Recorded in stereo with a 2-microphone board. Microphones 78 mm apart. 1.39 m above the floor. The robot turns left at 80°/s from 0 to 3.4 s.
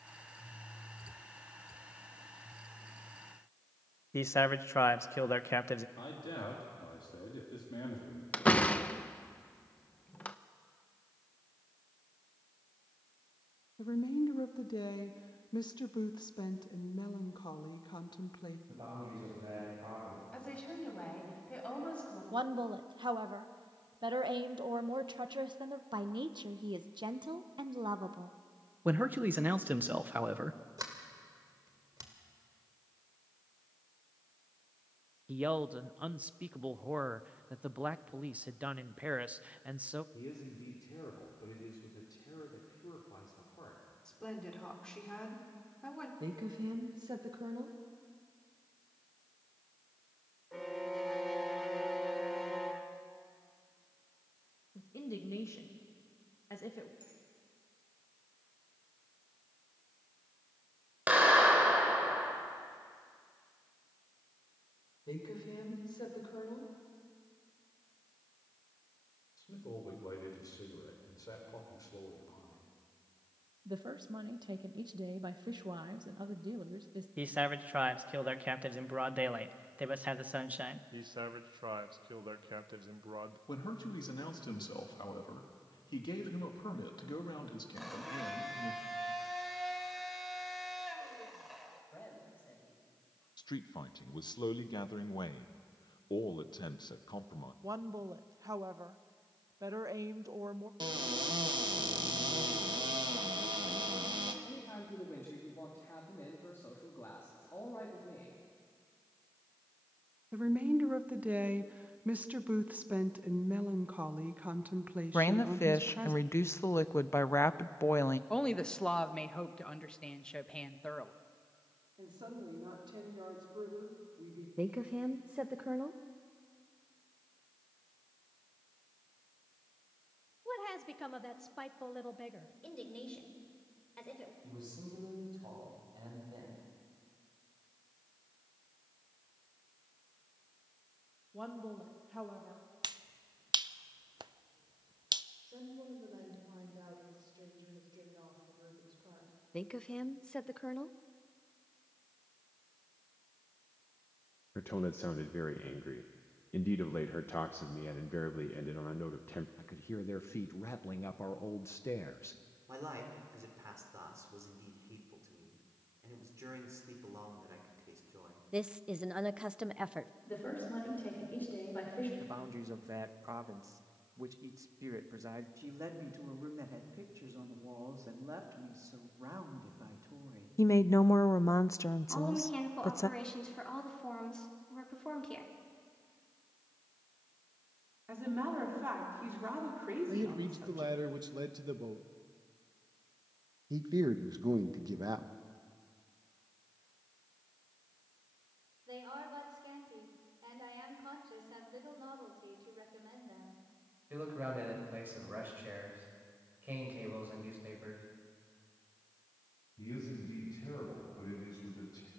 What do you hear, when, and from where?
4.1 s a man speaking: 35° left (ahead or behind), 0.7 m
6.0 s a man speaking: 80° left, 3 m
8.3 s a door slam: 20° left (ahead or behind), 0.8 m
13.8 s a woman speaking: 70° left (ahead or behind), 1.4 m
18.7 s a man speaking: 80° right, 7 m
20.3 s a woman speaking: 15° left (ahead or behind), 7.5 m
22.3 s a woman speaking: 85° right, 1.2 m
25.9 s a woman speaking: 80° right, 1.0 m
28.9 s a man speaking: 25° right (ahead or behind), 1.1 m
30.8 s a sliding door: 55° right (ahead or behind), 2.5 m
35.3 s a man speaking: 20° right (ahead or behind), 0.7 m
40.1 s a man speaking: 60° left (ahead or behind), 3 m
44.0 s a woman speaking: 10° left (ahead or behind), 4.5 m
46.2 s a woman speaking: 65° right (ahead or behind), 1.7 m
50.5 s a violin: centre (ahead or behind), 2 m
54.8 s a woman speaking: 40° left (ahead or behind), 2.5 m
57.0 s a clink: 85° right, 8 m
61.1 s a clap: 20° right (ahead or behind), 4.5 m
65.1 s a woman speaking: 75° left (ahead or behind), 5 m
69.4 s a man speaking: 55° left (ahead or behind), 5 m
73.7 s a woman speaking: 70° right (ahead or behind), 1.3 m
77.2 s a man speaking: 20° right (ahead or behind), 1.1 m
80.9 s a man speaking: 80° right, 1.2 m
83.5 s a man speaking: 75° left (ahead or behind), 3 m
87.8 s a blender: centre (ahead or behind), 3 m
91.9 s a man speaking: 25° left (ahead or behind), 8 m
93.4 s a man speaking: 70° left (ahead or behind), 1.1 m
97.6 s a woman speaking: 50° right (ahead or behind), 0.9 m
100.8 s a cupboard door: 80° right, 1.9 m
104.4 s a man speaking: 35° left (ahead or behind), 3.5 m
110.3 s a woman speaking: 20° right (ahead or behind), 1.3 m
115.1 s a woman speaking: 35° left (ahead or behind), 0.7 m
118.3 s a woman speaking: 10° left (ahead or behind), 1.0 m
122.0 s a woman speaking: 80° right, 4 m
124.6 s a woman speaking: 20° right (ahead or behind), 0.9 m
130.4 s a woman speaking: 5° left (ahead or behind), 1.3 m
132.5 s a woman speaking: 15° left (ahead or behind), 4.5 m
134.4 s a man speaking: 80° right, 9.5 m
141.3 s a woman speaking: 5° right (ahead or behind), 2 m
142.8 s a finger snap: 70° right (ahead or behind), 0.6 m
145.5 s a woman speaking: 70° right (ahead or behind), 6 m
149.5 s a woman speaking: 10° left (ahead or behind), 0.7 m
154.6 s a man speaking: 30° left (ahead or behind), 0.9 m
159.6 s a man speaking: 35° left (ahead or behind), 0.9 m
162.7 s a man speaking: 40° right (ahead or behind), 4.5 m
168.5 s a woman speaking: 15° right (ahead or behind), 0.7 m
170.2 s a woman speaking: 25° left (ahead or behind), 5 m
172.2 s a man speaking: 45° right (ahead or behind), 1.4 m
175.6 s a woman speaking: 45° right (ahead or behind), 2.5 m
180.6 s a woman speaking: 40° left (ahead or behind), 0.6 m
182.1 s a woman speaking: 10° left (ahead or behind), 3 m
188.1 s a woman speaking: 30° right (ahead or behind), 4 m
190.1 s a man speaking: 65° right (ahead or behind), 1.2 m
193.7 s a man speaking: 55° right (ahead or behind), 1.2 m
198.9 s a woman speaking: 70° right (ahead or behind), 4 m
204.1 s a man speaking: 25° right (ahead or behind), 6.5 m
209.8 s a man speaking: 55° left (ahead or behind), 7 m